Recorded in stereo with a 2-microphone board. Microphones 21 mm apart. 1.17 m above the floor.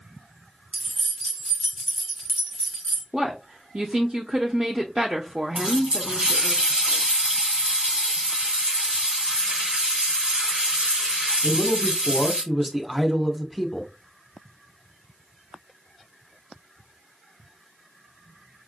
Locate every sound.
0.7 s keys jangling: 70° right (ahead or behind), 1.2 m
3.1 s a woman speaking: 35° right (ahead or behind), 0.7 m
5.5 s a running tap: 80° right, 2.5 m
11.4 s a man speaking: 10° right (ahead or behind), 0.9 m